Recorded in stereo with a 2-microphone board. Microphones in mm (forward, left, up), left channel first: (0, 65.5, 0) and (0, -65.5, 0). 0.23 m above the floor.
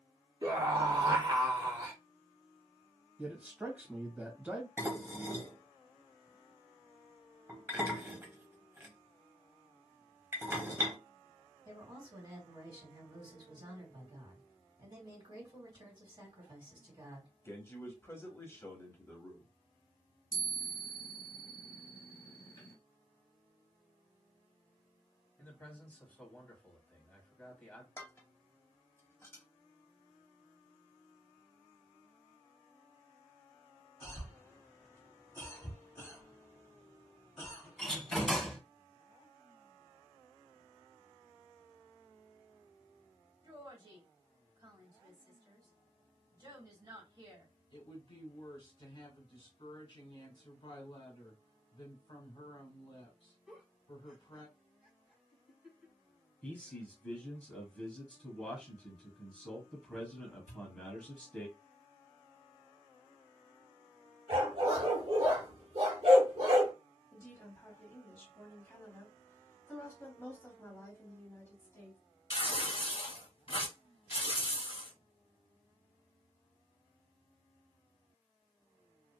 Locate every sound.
0.4 s a scream: 40° right (ahead or behind), 1.4 m
3.2 s a man speaking: 10° right (ahead or behind), 1.2 m
4.8 s dishes clattering: 20° right (ahead or behind), 0.6 m
11.7 s a woman speaking: 45° right (ahead or behind), 2.0 m
17.4 s a man speaking: 20° left (ahead or behind), 0.9 m
20.3 s a chime: 35° left (ahead or behind), 1.8 m
25.4 s a man speaking: 10° left (ahead or behind), 1.1 m
28.0 s dishes clattering: 20° left (ahead or behind), 0.7 m
34.0 s a cough: 25° left (ahead or behind), 1.0 m
37.8 s a door slam: 5° left (ahead or behind), 1.1 m
43.4 s a woman speaking: 35° right (ahead or behind), 1.8 m
47.7 s a woman speaking: 45° left (ahead or behind), 1.3 m
53.5 s a giggle: 5° right (ahead or behind), 1.3 m
56.4 s a man speaking: 10° left (ahead or behind), 1.1 m
60.5 s a pop: 85° left, 0.7 m
64.3 s a dog barking: 60° right (ahead or behind), 1.1 m
67.1 s a woman speaking: 20° left (ahead or behind), 1.5 m
72.3 s tearing paper: 55° left (ahead or behind), 1.1 m